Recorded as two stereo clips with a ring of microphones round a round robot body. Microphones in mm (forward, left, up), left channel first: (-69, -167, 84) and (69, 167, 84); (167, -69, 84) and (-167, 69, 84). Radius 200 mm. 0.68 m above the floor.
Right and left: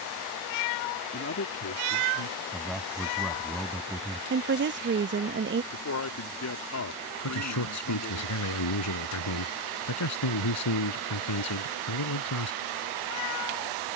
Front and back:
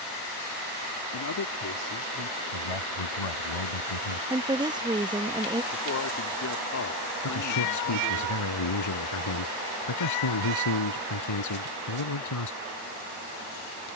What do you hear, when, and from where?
1.1 s a man speaking: 60° right; by 2.4 s 70° right
2.5 s a man speaking: 20° right
4.3 s a woman speaking: 90° left
5.7 s a man speaking: 70° right
7.2 s a man speaking: 65° right